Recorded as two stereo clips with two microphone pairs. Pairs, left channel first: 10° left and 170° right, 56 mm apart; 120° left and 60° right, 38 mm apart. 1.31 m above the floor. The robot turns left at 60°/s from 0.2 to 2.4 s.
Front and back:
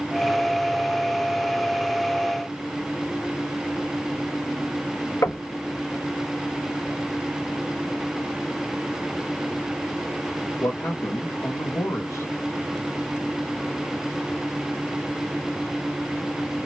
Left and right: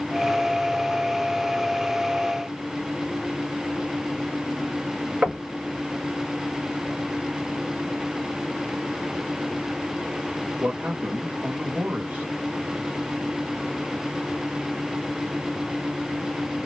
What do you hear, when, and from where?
5.2 s knocking: 10° right, 1.6 m
10.6 s a man speaking: 20° right, 1.2 m